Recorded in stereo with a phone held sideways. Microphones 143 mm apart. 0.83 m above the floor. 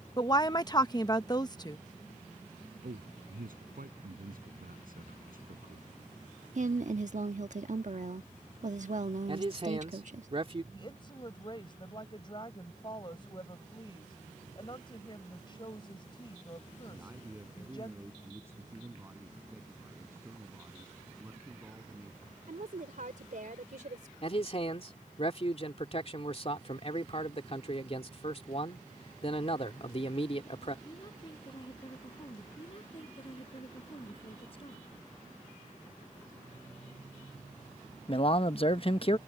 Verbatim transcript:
But why am I talking about those two? Oh, he's quite convinced of that, so him and his long-hilted umbrella, what is well known as stagecoaches. Refuge. It's with race that like a dragon follows whoever flees, and unto him that shows his teeth or curse. The idea of every node in which the human body is affected by external bodies must revolve in nature. And wasn't it hard to bear that you should have... At his hands, refuge and protection were sought from every part of the country against first one, then another of the immediate oppressors. Do not think that I had better go home. Do not think that I had better go home before it gets dark. Milan observed him curiously.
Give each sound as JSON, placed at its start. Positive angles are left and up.
{"t": 0.2, "sound": "a woman speaking", "side_deg": 30}
{"t": 2.8, "sound": "a man speaking", "side_deg": -80}
{"t": 6.5, "sound": "a woman speaking", "side_deg": -60}
{"t": 9.3, "sound": "a man speaking", "side_deg": -40}
{"t": 10.7, "sound": "a woman speaking", "side_deg": 35}
{"t": 16.9, "sound": "a man speaking", "side_deg": -15}
{"t": 22.5, "sound": "a woman speaking", "side_deg": -70}
{"t": 24.2, "sound": "a man speaking", "side_deg": 45}
{"t": 30.9, "sound": "a woman speaking", "side_deg": 35}
{"t": 32.6, "sound": "a woman speaking", "side_deg": 40}
{"t": 38.1, "sound": "a man speaking", "side_deg": 40}